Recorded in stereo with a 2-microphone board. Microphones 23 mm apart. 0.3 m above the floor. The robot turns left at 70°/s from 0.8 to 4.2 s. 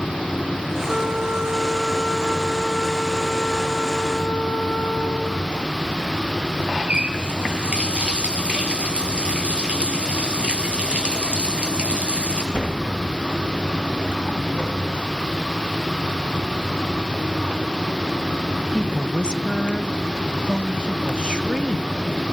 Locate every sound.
0.9 s a flute: 40° right, 1.3 m; by 5.7 s 85° left, 1.3 m
6.9 s a running tap: 60° right (ahead or behind), 4 m
12.5 s a sliding door: 90° left, 5.5 m
18.7 s a woman speaking: 45° left (ahead or behind), 1.4 m